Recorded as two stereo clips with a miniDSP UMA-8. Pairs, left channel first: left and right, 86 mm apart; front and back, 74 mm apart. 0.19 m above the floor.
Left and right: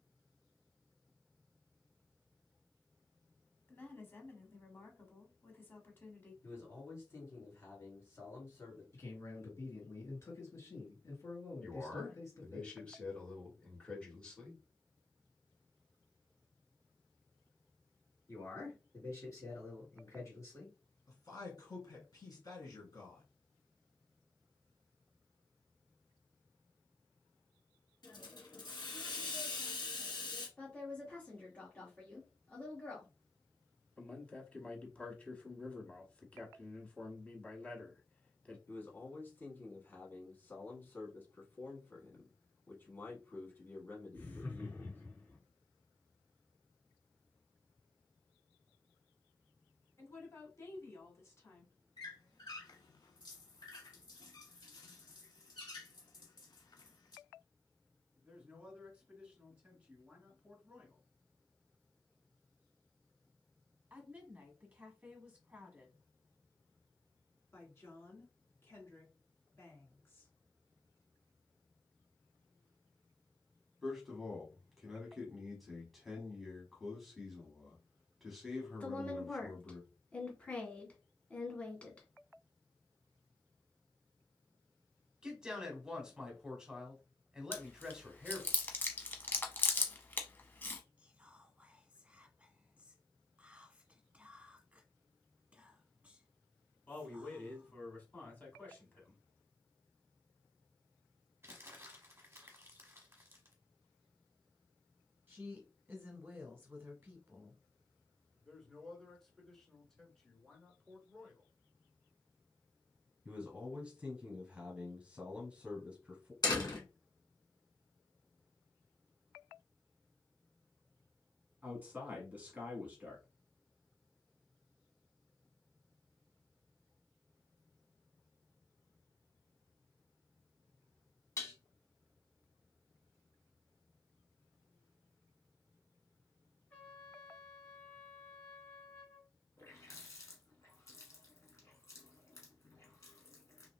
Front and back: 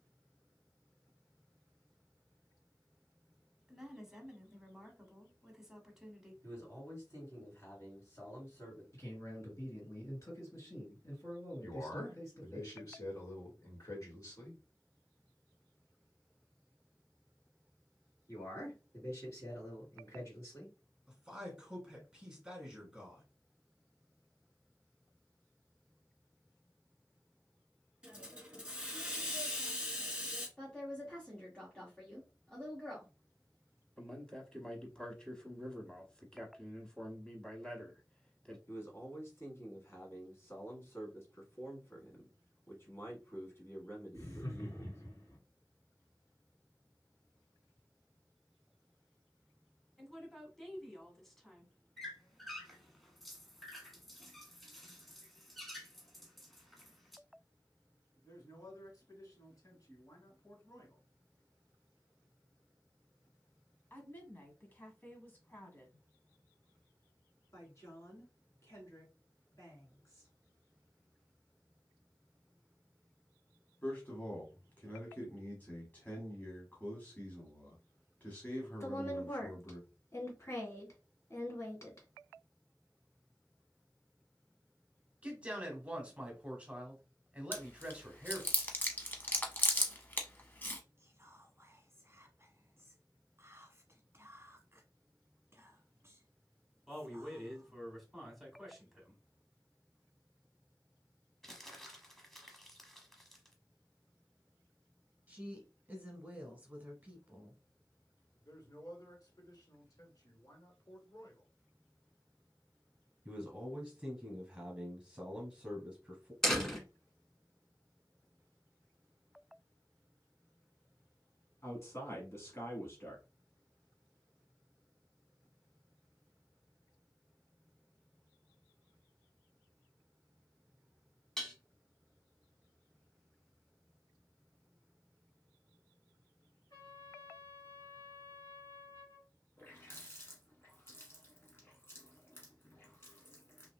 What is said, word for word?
The man is eminently remarkable, with his opportunity. He was always thinking of having solemn service. He came round obediently and took his machine, and for a moment you they stood face to face. The bishop said a little incredulously. You are? The bishop said a little incredulously. A five kopeck piece, that is your God. But there was a passenger dropped off for you, a little girl. A month after my departure from Rivermouth, the captain informed me by letter that he was always thinking of having solemn service performed for him, which might prove to be a remedy for evils. And what about Davy all this time? If there's no other expedition will tempt you, why not Port Royal? At midnight, the cafe was crowded. By John Kendrick Bangs. First of all, Connecticut needs a ten-year closed season law to save her. The woman worked shorebird. and prayed and waited. Get down at once, my poor child, and let me dress your hair. It always happens after dark. Don't. While we waited for a response, I questioned him. She is in Wales with her people. There's no other expedition will tempt you. Why not Port Royal? He was always thinking of having solemn service performed. Outside, the sky was dark.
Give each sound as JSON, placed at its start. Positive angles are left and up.
{"t": 3.7, "sound": "a woman speaking", "azimuth_deg": 105, "distance_m": 1.1}
{"t": 6.4, "sound": "a man speaking", "azimuth_deg": 40, "distance_m": 2.5}
{"t": 8.9, "sound": "a man speaking", "azimuth_deg": 35, "distance_m": 2.5}
{"t": 11.6, "sound": "a man speaking", "azimuth_deg": 20, "distance_m": 2.5}
{"t": 18.3, "sound": "a man speaking", "azimuth_deg": 40, "distance_m": 2.5}
{"t": 21.1, "sound": "a man speaking", "azimuth_deg": 100, "distance_m": 2.5}
{"t": 28.0, "sound": "a hiss", "azimuth_deg": 105, "distance_m": 1.4}
{"t": 30.6, "sound": "a woman speaking", "azimuth_deg": 50, "distance_m": 1.5}
{"t": 34.0, "sound": "a man speaking", "azimuth_deg": 50, "distance_m": 1.0}
{"t": 38.7, "sound": "a man speaking", "azimuth_deg": 35, "distance_m": 1.5}
{"t": 44.1, "sound": "laughter", "azimuth_deg": 25, "distance_m": 2.5}
{"t": 50.0, "sound": "a woman speaking", "azimuth_deg": 80, "distance_m": 1.4}
{"t": 52.0, "sound": "a squeak", "azimuth_deg": 90, "distance_m": 0.8}
{"t": 58.2, "sound": "a man speaking", "azimuth_deg": -20, "distance_m": 1.7}
{"t": 63.9, "sound": "a woman speaking", "azimuth_deg": -35, "distance_m": 1.4}
{"t": 67.5, "sound": "a woman speaking", "azimuth_deg": 35, "distance_m": 2.5}
{"t": 73.8, "sound": "a man speaking", "azimuth_deg": 0, "distance_m": 1.1}
{"t": 78.8, "sound": "a woman speaking", "azimuth_deg": 20, "distance_m": 1.6}
{"t": 85.2, "sound": "a man speaking", "azimuth_deg": -155, "distance_m": 1.0}
{"t": 87.5, "sound": "chewing", "azimuth_deg": 40, "distance_m": 0.7}
{"t": 91.0, "sound": "whispering", "azimuth_deg": -150, "distance_m": 1.2}
{"t": 96.9, "sound": "a man speaking", "azimuth_deg": 85, "distance_m": 1.5}
{"t": 101.4, "sound": "crumpling", "azimuth_deg": -80, "distance_m": 1.0}
{"t": 105.3, "sound": "a woman speaking", "azimuth_deg": -135, "distance_m": 1.2}
{"t": 108.3, "sound": "a man speaking", "azimuth_deg": 5, "distance_m": 1.8}
{"t": 113.2, "sound": "a man speaking", "azimuth_deg": -130, "distance_m": 1.7}
{"t": 116.4, "sound": "a door slam", "azimuth_deg": 80, "distance_m": 1.6}
{"t": 121.6, "sound": "a man speaking", "azimuth_deg": -30, "distance_m": 2.0}
{"t": 131.4, "sound": "dishes clattering", "azimuth_deg": 75, "distance_m": 1.1}
{"t": 136.7, "sound": "a trumpet", "azimuth_deg": 20, "distance_m": 1.9}
{"t": 139.6, "sound": "a running tap", "azimuth_deg": 50, "distance_m": 1.1}